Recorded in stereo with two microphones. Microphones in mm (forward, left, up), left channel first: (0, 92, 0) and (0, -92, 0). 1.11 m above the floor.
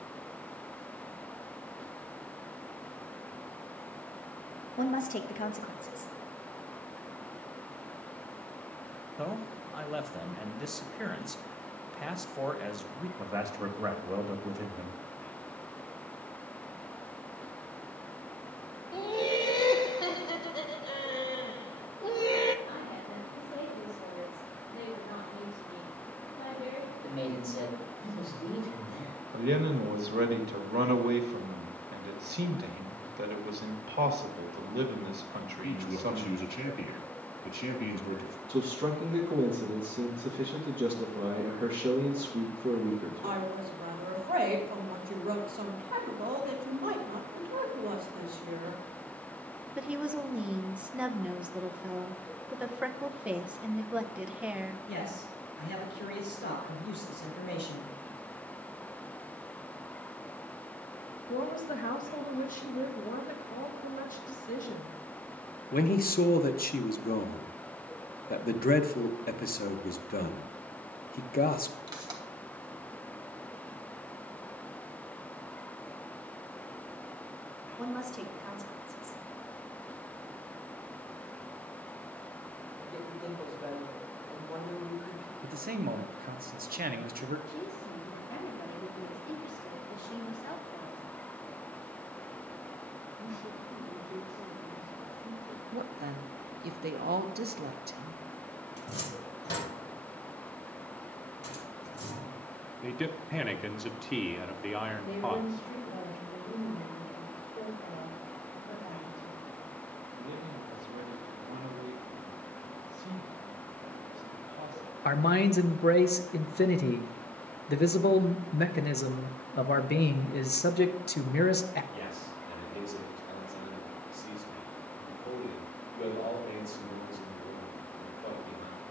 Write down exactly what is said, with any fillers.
One must take the consequences. So I left them, and this appearance passed for as weak. A vast regret welled up within him. Lenin was ready to run away from them, and it seemed to him that it was impossible to live in this country. Each was to choose a champion. The champions were to... So striking a coincidence seemed sufficient to justify a Herschelian sweep for a week or two. I was rather afraid from what you wrote so impeccable that you might not return to us this year. But he was a lean, snub-nosed little fellow, with a freckled face and neglected hair. Yes, I have a curious stock of useless information. Nor was the household in which she lived one that called for much decision. When he saw that she was gone, that the dreadful episode was done, he gasped. One must take the consequences. I get the dimples better, and wonder you could be... At the same moment, Constance Channing was triggered. She assumed that everybody would be as interested as she herself was. What then, if they all disliked him? They dipped pannikins of tea out of the iron pots. Lenin was ready to run away from them. It seemed to him that it was impossible. Our minds embrace infinity. The visible mechanism of our being is subject to merest act. Yes, and in his age, Alexander, Caesar, Napoleon, you have all made symbolism in the world, but far behind.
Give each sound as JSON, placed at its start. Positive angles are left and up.
{"t": 4.8, "sound": "a woman speaking", "side_deg": 45, "distance_m": 0.9}
{"t": 9.2, "sound": "a man speaking", "side_deg": 0, "distance_m": 0.8}
{"t": 13.2, "sound": "a man speaking", "side_deg": -20, "distance_m": 1.0}
{"t": 18.9, "sound": "laughter", "side_deg": 25, "distance_m": 0.7}
{"t": 22.6, "sound": "a woman speaking", "side_deg": 45, "distance_m": 3.0}
{"t": 27.0, "sound": "a man speaking", "side_deg": 55, "distance_m": 3.5}
{"t": 29.3, "sound": "a man speaking", "side_deg": -65, "distance_m": 1.2}
{"t": 35.6, "sound": "a man speaking", "side_deg": 65, "distance_m": 2.0}
{"t": 38.5, "sound": "a man speaking", "side_deg": -25, "distance_m": 1.4}
{"t": 43.2, "sound": "a woman speaking", "side_deg": -50, "distance_m": 1.8}
{"t": 49.8, "sound": "a woman speaking", "side_deg": -5, "distance_m": 0.6}
{"t": 54.9, "sound": "a man speaking", "side_deg": 80, "distance_m": 4.0}
{"t": 61.3, "sound": "a woman speaking", "side_deg": 45, "distance_m": 1.3}
{"t": 65.7, "sound": "a man speaking", "side_deg": 55, "distance_m": 0.7}
{"t": 71.9, "sound": "a pop", "side_deg": -20, "distance_m": 1.3}
{"t": 77.8, "sound": "a woman speaking", "side_deg": 5, "distance_m": 2.0}
{"t": 82.8, "sound": "a man speaking", "side_deg": 5, "distance_m": 4.0}
{"t": 85.4, "sound": "a man speaking", "side_deg": -55, "distance_m": 0.7}
{"t": 87.5, "sound": "a woman speaking", "side_deg": 20, "distance_m": 2.5}
{"t": 93.2, "sound": "a woman speaking", "side_deg": -20, "distance_m": 3.0}
{"t": 95.7, "sound": "a woman speaking", "side_deg": -60, "distance_m": 0.5}
{"t": 98.8, "sound": "a cupboard door", "side_deg": 70, "distance_m": 1.5}
{"t": 102.8, "sound": "a man speaking", "side_deg": 0, "distance_m": 0.5}
{"t": 105.0, "sound": "a woman speaking", "side_deg": 55, "distance_m": 3.0}
{"t": 110.1, "sound": "a man speaking", "side_deg": -55, "distance_m": 1.1}
{"t": 115.0, "sound": "a man speaking", "side_deg": 65, "distance_m": 0.6}
{"t": 121.9, "sound": "a man speaking", "side_deg": 55, "distance_m": 5.0}